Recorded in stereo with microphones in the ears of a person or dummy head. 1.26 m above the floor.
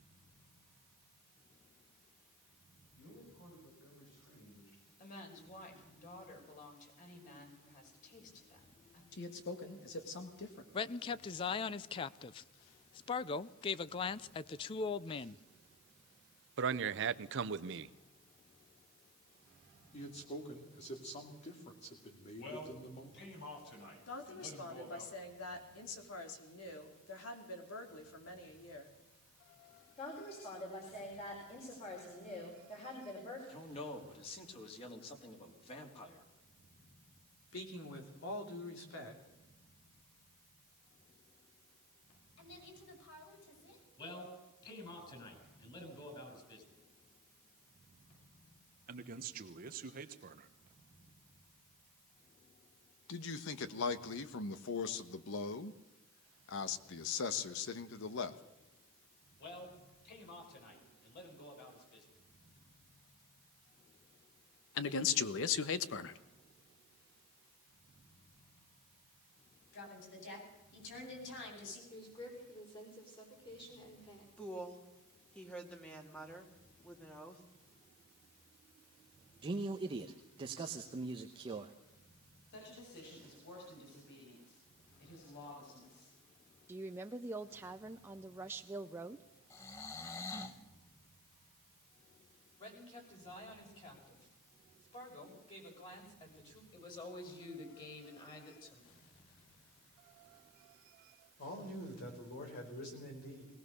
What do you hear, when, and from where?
2.9 s a man speaking: 80° left, 7.5 m
5.0 s a woman speaking: 50° left (ahead or behind), 6.5 m
9.1 s a man speaking: 65° left (ahead or behind), 2 m
10.7 s a man speaking: 35° left (ahead or behind), 0.7 m
16.6 s a man speaking: 65° right (ahead or behind), 0.8 m
19.9 s a man speaking: 35° left (ahead or behind), 3 m
22.4 s a man speaking: 65° left (ahead or behind), 9 m
24.1 s a woman speaking: 80° left, 4 m
30.0 s a woman speaking: 40° left (ahead or behind), 5 m
33.5 s a man speaking: 35° left (ahead or behind), 3.5 m
37.5 s a man speaking: 70° left (ahead or behind), 3.5 m
42.4 s a woman speaking: 70° left (ahead or behind), 6.5 m
44.0 s a man speaking: 30° left (ahead or behind), 7 m
48.9 s a man speaking: 45° right (ahead or behind), 1.4 m
53.1 s a man speaking: 75° left (ahead or behind), 1.2 m
59.4 s a man speaking: 60° left (ahead or behind), 7 m
64.8 s a man speaking: 75° left (ahead or behind), 1.3 m
69.7 s a woman speaking: 70° left (ahead or behind), 8.5 m
71.9 s a woman speaking: 30° left (ahead or behind), 5.5 m
74.4 s a woman speaking: 5° left (ahead or behind), 2.5 m
79.4 s a man speaking: 25° right (ahead or behind), 0.9 m
82.5 s a woman speaking: 65° left (ahead or behind), 6.5 m
86.7 s a woman speaking: 15° right (ahead or behind), 0.6 m
89.5 s snoring: 15° left (ahead or behind), 1.7 m
92.6 s a man speaking: 35° left (ahead or behind), 7 m
96.7 s a woman speaking: 30° left (ahead or behind), 5.5 m
101.4 s a man speaking: 55° left (ahead or behind), 5 m